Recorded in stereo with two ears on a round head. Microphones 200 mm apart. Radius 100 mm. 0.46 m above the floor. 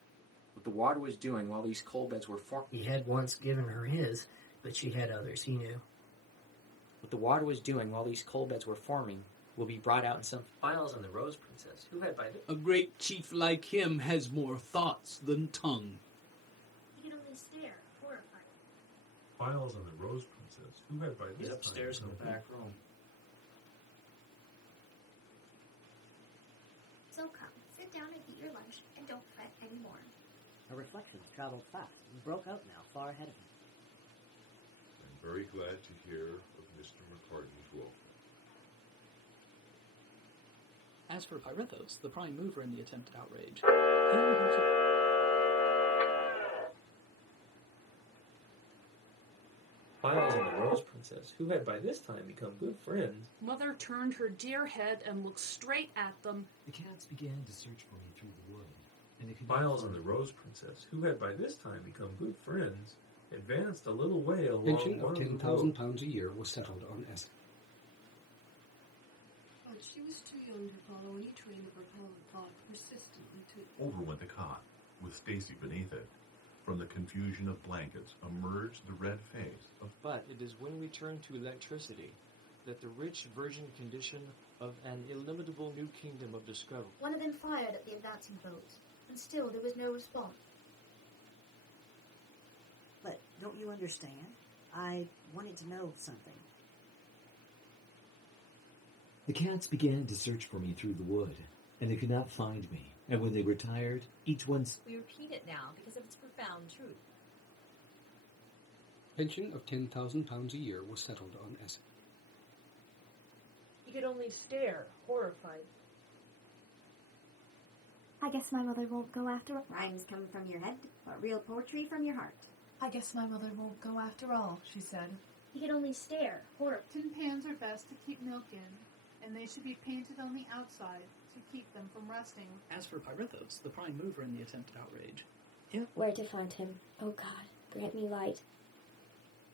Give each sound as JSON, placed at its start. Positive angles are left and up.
{"t": 0.6, "sound": "a man speaking", "side_deg": 0, "distance_m": 1.3}
{"t": 2.7, "sound": "a man speaking", "side_deg": 55, "distance_m": 3.0}
{"t": 7.0, "sound": "a man speaking", "side_deg": 30, "distance_m": 0.8}
{"t": 10.6, "sound": "a man speaking", "side_deg": 70, "distance_m": 3.0}
{"t": 12.5, "sound": "a man speaking", "side_deg": 5, "distance_m": 0.7}
{"t": 17.0, "sound": "a woman speaking", "side_deg": 55, "distance_m": 2.0}
{"t": 19.4, "sound": "a man speaking", "side_deg": 55, "distance_m": 3.5}
{"t": 21.4, "sound": "a man speaking", "side_deg": 70, "distance_m": 2.0}
{"t": 27.1, "sound": "a woman speaking", "side_deg": 50, "distance_m": 2.0}
{"t": 30.7, "sound": "a man speaking", "side_deg": 10, "distance_m": 0.7}
{"t": 35.0, "sound": "a man speaking", "side_deg": 55, "distance_m": 1.7}
{"t": 41.1, "sound": "a man speaking", "side_deg": -25, "distance_m": 0.8}
{"t": 43.6, "sound": "a camera shutter", "side_deg": 30, "distance_m": 1.9}
{"t": 50.0, "sound": "a man speaking", "side_deg": -30, "distance_m": 1.4}
{"t": 53.4, "sound": "a woman speaking", "side_deg": -45, "distance_m": 1.0}
{"t": 56.6, "sound": "a man speaking", "side_deg": 55, "distance_m": 3.0}
{"t": 59.5, "sound": "a man speaking", "side_deg": 55, "distance_m": 1.7}
{"t": 64.7, "sound": "a man speaking", "side_deg": 30, "distance_m": 1.0}
{"t": 69.6, "sound": "a woman speaking", "side_deg": 60, "distance_m": 2.5}
{"t": 73.8, "sound": "a man speaking", "side_deg": 60, "distance_m": 1.9}
{"t": 80.0, "sound": "a man speaking", "side_deg": -20, "distance_m": 0.8}
{"t": 87.0, "sound": "a woman speaking", "side_deg": 40, "distance_m": 3.0}
{"t": 93.0, "sound": "a man speaking", "side_deg": 10, "distance_m": 1.0}
{"t": 99.3, "sound": "a man speaking", "side_deg": 30, "distance_m": 0.8}
{"t": 104.8, "sound": "a woman speaking", "side_deg": 40, "distance_m": 2.0}
{"t": 109.2, "sound": "a man speaking", "side_deg": 25, "distance_m": 0.8}
{"t": 113.9, "sound": "a woman speaking", "side_deg": -30, "distance_m": 1.9}
{"t": 118.2, "sound": "a woman speaking", "side_deg": -10, "distance_m": 0.7}
{"t": 119.7, "sound": "a woman speaking", "side_deg": 55, "distance_m": 3.0}
{"t": 122.8, "sound": "a woman speaking", "side_deg": 40, "distance_m": 3.0}
{"t": 125.5, "sound": "a woman speaking", "side_deg": 35, "distance_m": 1.8}
{"t": 126.9, "sound": "a woman speaking", "side_deg": -15, "distance_m": 1.1}
{"t": 132.7, "sound": "a man speaking", "side_deg": -35, "distance_m": 1.0}
{"t": 136.0, "sound": "a woman speaking", "side_deg": 20, "distance_m": 1.0}